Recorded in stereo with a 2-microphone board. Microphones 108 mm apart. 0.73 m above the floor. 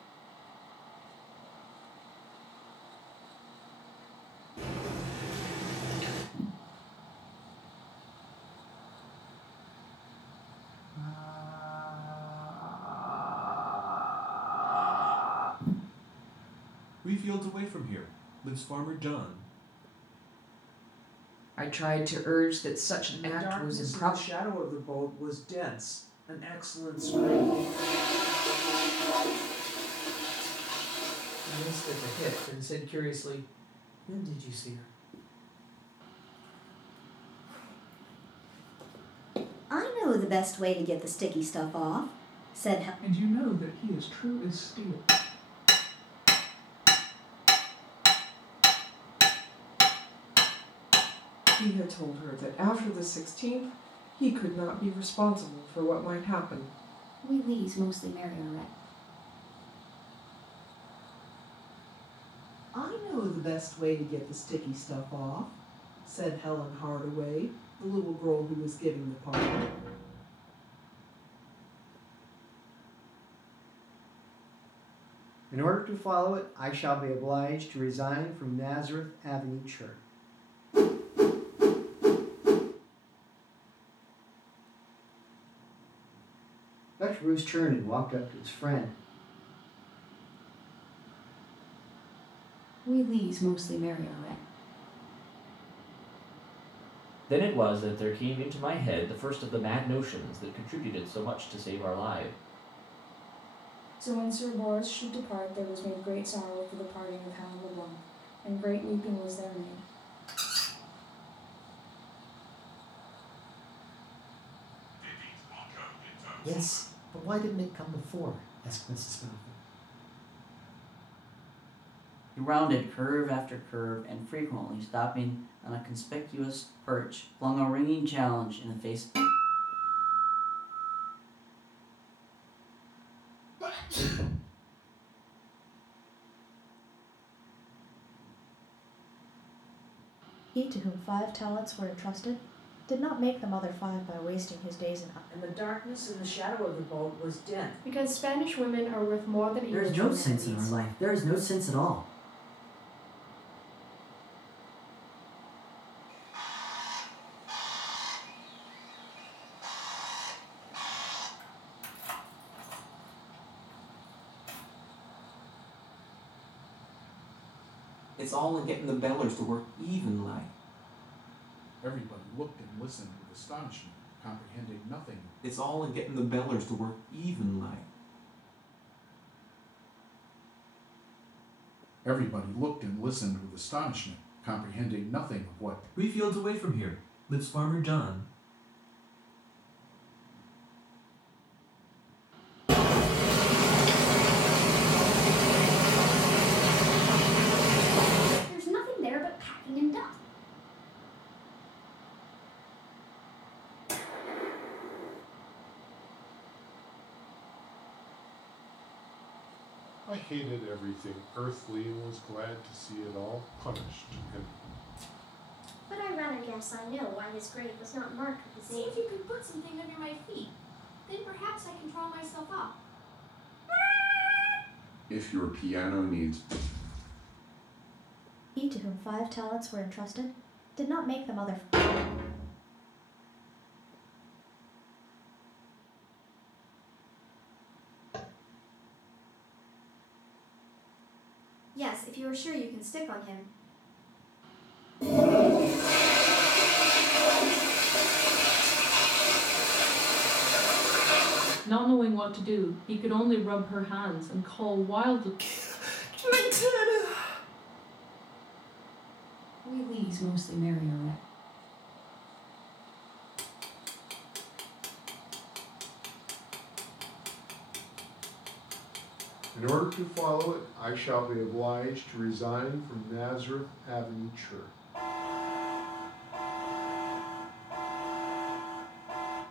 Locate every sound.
4.6 s boiling: 70° right (ahead or behind), 0.9 m
6.3 s a thud: 30° left (ahead or behind), 1.8 m
10.9 s frying: 35° left (ahead or behind), 1.7 m
15.6 s a thud: 40° left (ahead or behind), 1.7 m
17.0 s a man speaking: 45° right (ahead or behind), 0.6 m
21.6 s a woman speaking: 20° left (ahead or behind), 0.7 m
23.1 s a woman speaking: 30° left (ahead or behind), 0.8 m
27.0 s a toilet flushing: 10° left (ahead or behind), 0.8 m
31.5 s a man speaking: 40° left (ahead or behind), 0.9 m
35.1 s a zipper: 40° right (ahead or behind), 0.5 m
39.7 s a woman speaking: centre (ahead or behind), 0.5 m
43.0 s a woman speaking: 30° left (ahead or behind), 2 m
45.1 s hammering: 25° left (ahead or behind), 1.7 m
51.6 s a woman speaking: 55° left (ahead or behind), 0.7 m
57.2 s a woman speaking: 40° right (ahead or behind), 1.4 m
62.7 s a woman speaking: 35° right (ahead or behind), 1.9 m
69.3 s dishes clattering: 30° left (ahead or behind), 1.7 m
75.5 s a man speaking: 25° right (ahead or behind), 0.5 m
80.7 s a whoosh: 30° left (ahead or behind), 1.8 m
87.0 s a man speaking: 30° left (ahead or behind), 1.2 m
92.8 s a woman speaking: 5° right (ahead or behind), 0.7 m
97.3 s a man speaking: 25° right (ahead or behind), 0.8 m
104.0 s a woman speaking: 20° left (ahead or behind), 1.5 m
110.3 s a squeak: centre (ahead or behind), 1.2 m
115.0 s whispering: 35° right (ahead or behind), 1.3 m
116.4 s a man speaking: 15° right (ahead or behind), 0.8 m
122.4 s a man speaking: centre (ahead or behind), 0.8 m
129.2 s a guitar: 65° right (ahead or behind), 0.5 m
133.6 s a sneeze: 30° right (ahead or behind), 1.5 m
140.6 s a woman speaking: 30° left (ahead or behind), 0.5 m
145.3 s a woman speaking: 20° left (ahead or behind), 1.8 m
147.8 s a woman speaking: 15° right (ahead or behind), 0.8 m
149.7 s a man speaking: 30° left (ahead or behind), 2 m
156.1 s a bird: 35° right (ahead or behind), 0.5 m
161.4 s keys jangling: 30° left (ahead or behind), 1.8 m
168.2 s a man speaking: 55° right (ahead or behind), 1.3 m
171.8 s a man speaking: 25° left (ahead or behind), 1.0 m
175.4 s a man speaking: 50° left (ahead or behind), 1.5 m
182.1 s a man speaking: 20° right (ahead or behind), 0.6 m
186.0 s a man speaking: 30° left (ahead or behind), 2 m
192.7 s boiling: 50° right (ahead or behind), 0.8 m
198.5 s a woman speaking: 30° left (ahead or behind), 0.8 m
203.9 s a gunshot: 85° left, 0.9 m
210.1 s a man speaking: 10° right (ahead or behind), 0.7 m
213.5 s chewing: 5° right (ahead or behind), 0.6 m
215.9 s a woman speaking: 5° right (ahead or behind), 1.5 m
218.6 s a woman speaking: 30° left (ahead or behind), 1.8 m
223.7 s singing: 35° right (ahead or behind), 1.9 m
225.1 s a man speaking: 15° right (ahead or behind), 1.0 m
226.5 s a pop: 30° left (ahead or behind), 0.8 m
228.6 s a woman speaking: centre (ahead or behind), 0.5 m
231.7 s dishes clattering: 60° right (ahead or behind), 1.0 m
238.1 s tapping: 60° left (ahead or behind), 0.5 m
241.8 s a woman speaking: 25° right (ahead or behind), 1.1 m
245.0 s a toilet flushing: 30° left (ahead or behind), 1.6 m
251.7 s a woman speaking: 5° right (ahead or behind), 1.0 m
255.4 s a sneeze: 20° right (ahead or behind), 0.6 m
259.6 s a woman speaking: 40° right (ahead or behind), 1.7 m
263.4 s ticking: 5° right (ahead or behind), 0.6 m
269.5 s a man speaking: 50° right (ahead or behind), 1.3 m
274.9 s a buzzer: 65° left (ahead or behind), 0.7 m